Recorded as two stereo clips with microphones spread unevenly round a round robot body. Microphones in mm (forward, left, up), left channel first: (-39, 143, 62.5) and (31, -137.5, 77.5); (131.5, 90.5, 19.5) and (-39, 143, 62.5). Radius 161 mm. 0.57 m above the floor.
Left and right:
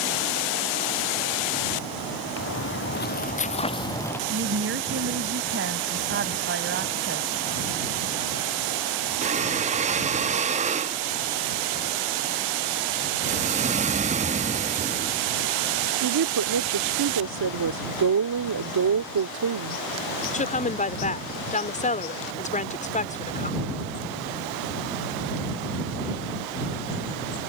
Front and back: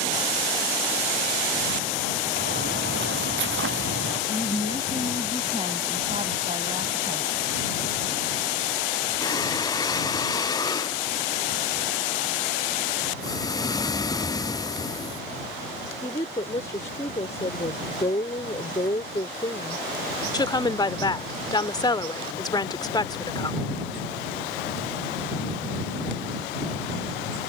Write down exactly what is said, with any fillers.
Use nursing aid you can to satisfy your appetite. That's what Mister Spiegel said was gold, doleful food. She'll come in by the back, down the cellar way, as Brent expects her to come.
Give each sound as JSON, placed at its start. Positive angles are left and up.
{"t": 2.4, "sound": "footsteps", "azimuth_deg": 150}
{"t": 4.3, "sound": "a woman speaking", "azimuth_deg": -125}
{"t": 9.2, "sound": "breathing", "azimuth_deg": -25}
{"t": 16.0, "sound": "a woman speaking", "azimuth_deg": -85}
{"t": 20.3, "sound": "a woman speaking", "azimuth_deg": 45}